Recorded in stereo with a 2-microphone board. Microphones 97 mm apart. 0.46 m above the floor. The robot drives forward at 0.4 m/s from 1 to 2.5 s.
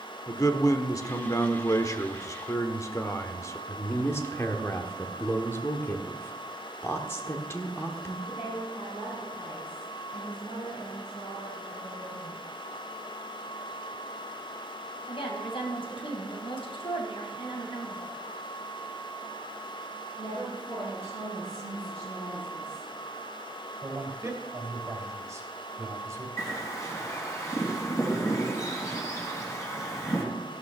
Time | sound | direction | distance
0.3 | a man speaking | 35° left (ahead or behind) | 0.9 m
3.7 | a woman speaking | 25° left (ahead or behind) | 1.2 m
8.3 | a woman speaking | 80° left | 6 m
15.1 | a woman speaking | 65° left (ahead or behind) | 3.5 m
20.2 | a woman speaking | 75° left (ahead or behind) | 6.5 m
23.8 | a man speaking | 30° right (ahead or behind) | 2.5 m
26.4 | a bird | 30° left (ahead or behind) | 3 m